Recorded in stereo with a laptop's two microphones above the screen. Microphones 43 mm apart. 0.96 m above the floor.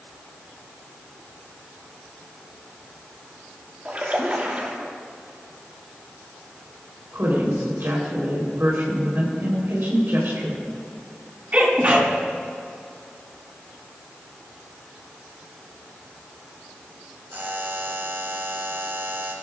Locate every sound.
3.9 s a splash: 35° right (ahead or behind), 2 m
7.1 s a woman speaking: 55° right (ahead or behind), 4 m
11.5 s a sneeze: 35° right (ahead or behind), 2 m
17.3 s a buzzer: 60° right (ahead or behind), 1.7 m